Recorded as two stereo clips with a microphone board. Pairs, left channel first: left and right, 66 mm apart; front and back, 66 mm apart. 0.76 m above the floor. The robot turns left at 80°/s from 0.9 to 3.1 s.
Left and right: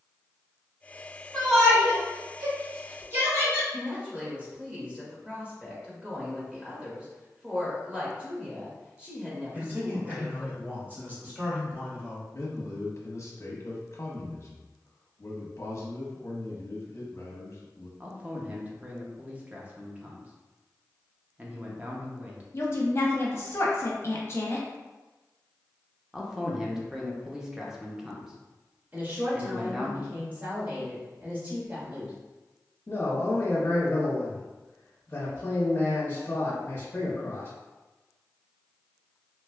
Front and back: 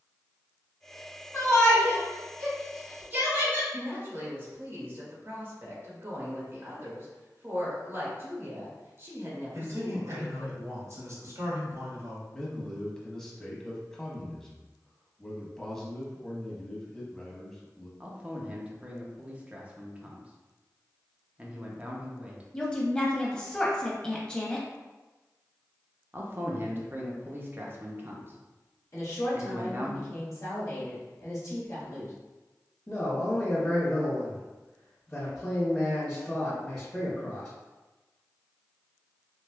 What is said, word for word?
How are you? Get away from He naturally was pleased at the prospect of going with the others, for, like Julia, she had never seen Continuing Great economic Britain. wants as the starting point of how men lived in a state of communism. Whether positive or negative, it matters little. I'll phone him to bring a police draft when he comes. And he went bounding away. You'll do nothing of the sort, said Aunt Janet. I'll phone him to bring a police draft when he comes. In a short And he went time, he bounding. became salivated, and his teeth got loose. No, only a very little one, that a plain man's thought may spring across.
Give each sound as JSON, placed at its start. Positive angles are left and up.
{"t": 1.3, "sound": "a shout", "azimuth_deg": 15, "distance_m": 1.6}
{"t": 3.7, "sound": "a woman speaking", "azimuth_deg": -155, "distance_m": 1.2}
{"t": 9.5, "sound": "a man speaking", "azimuth_deg": -150, "distance_m": 1.3}
{"t": 12.3, "sound": "a man speaking", "azimuth_deg": 75, "distance_m": 0.8}
{"t": 18.0, "sound": "a man speaking", "azimuth_deg": -130, "distance_m": 0.6}
{"t": 22.5, "sound": "a woman speaking", "azimuth_deg": 70, "distance_m": 0.8}
{"t": 26.1, "sound": "a man speaking", "azimuth_deg": -165, "distance_m": 0.6}
{"t": 28.9, "sound": "a woman speaking", "azimuth_deg": -30, "distance_m": 1.4}
{"t": 32.9, "sound": "a man speaking", "azimuth_deg": 55, "distance_m": 0.9}